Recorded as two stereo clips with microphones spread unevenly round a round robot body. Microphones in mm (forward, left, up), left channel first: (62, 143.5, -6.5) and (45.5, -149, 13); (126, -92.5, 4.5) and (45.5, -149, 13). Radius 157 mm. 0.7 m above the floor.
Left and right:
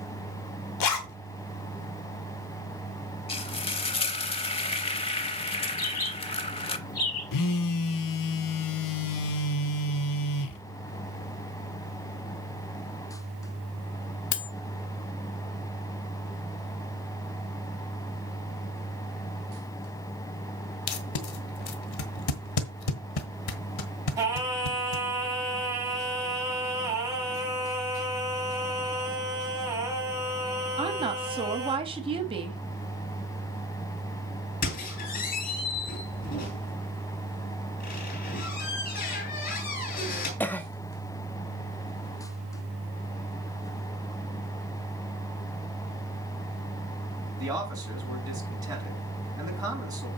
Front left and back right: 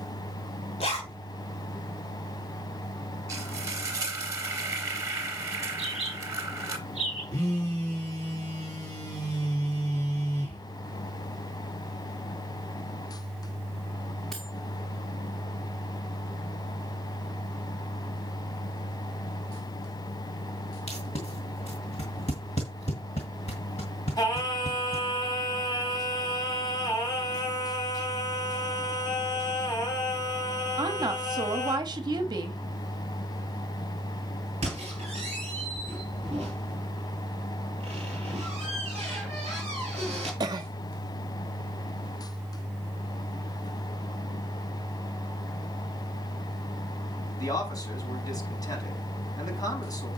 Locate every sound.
0.8 s a zipper: 80° left, 1.9 m
3.3 s frying: 160° left, 0.6 m
5.8 s a bird: 100° left, 2.5 m
7.3 s a phone buzzing: 100° left, 0.9 m
14.3 s cutlery clinking: 120° left, 0.7 m
20.9 s tape being pulled: 95° left, 1.3 m
24.2 s singing: 15° right, 4.5 m
30.8 s a woman speaking: 165° right, 1.1 m
34.6 s a squeak: 150° left, 2.5 m
40.4 s a cough: 165° left, 0.6 m
47.4 s a man speaking: 15° right, 5 m